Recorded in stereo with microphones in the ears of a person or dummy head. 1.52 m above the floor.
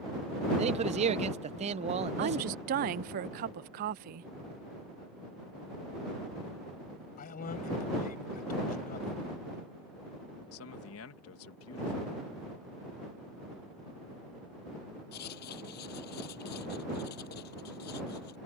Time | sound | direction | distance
0.6 | a man speaking | 40° right (ahead or behind) | ?
2.2 | a woman speaking | 50° right (ahead or behind) | ?
7.2 | a man speaking | 45° left (ahead or behind) | ?
10.5 | a man speaking | 85° left | ?
15.1 | writing | 55° left (ahead or behind) | ?